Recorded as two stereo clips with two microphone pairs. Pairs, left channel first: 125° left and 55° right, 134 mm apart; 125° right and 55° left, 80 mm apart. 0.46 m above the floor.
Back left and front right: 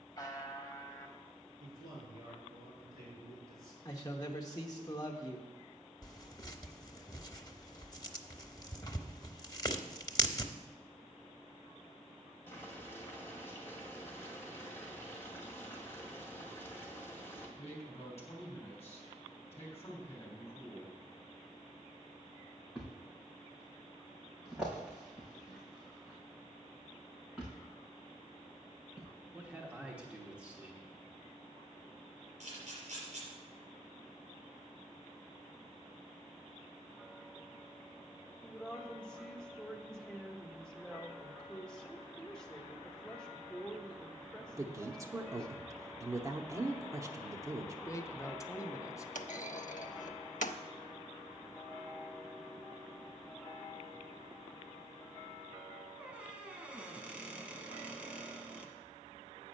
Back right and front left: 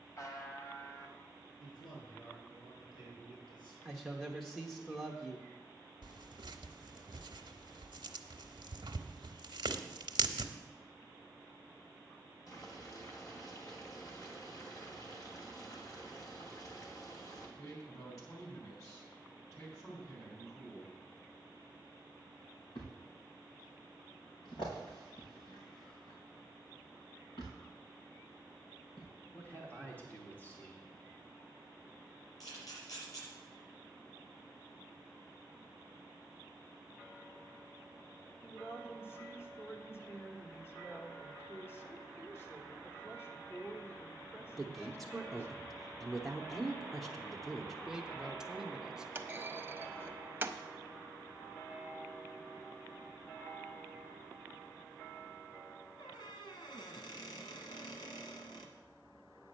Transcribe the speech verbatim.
I shall never cease to love you. Take about twenty minutes. Take from pan and cool. What had I to do with sleep? He often seized Thornton's hand in his mouth and pulled so fiercely that the flesh bored into the crest. The gates were opened, and without any question the village... Wait about twenty minutes.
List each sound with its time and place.
0.2 s a buzzer: 175° right, 1.2 m
1.6 s a man speaking: 115° right, 5.5 m
3.9 s a man speaking: 150° left, 0.9 m
6.0 s tearing paper: 70° left, 0.8 m
12.5 s boiling: 160° right, 2.5 m
17.6 s a man speaking: 165° right, 3 m
22.8 s a thud: 135° right, 3.5 m
29.3 s a man speaking: 120° right, 1.3 m
32.4 s a camera shutter: 85° right, 5.5 m
38.4 s a woman speaking: 155° right, 1.3 m
44.5 s a man speaking: 40° right, 0.9 m
47.9 s a man speaking: 125° left, 0.7 m
49.1 s a clunk: 120° left, 0.5 m
56.0 s a squeak: 135° right, 1.5 m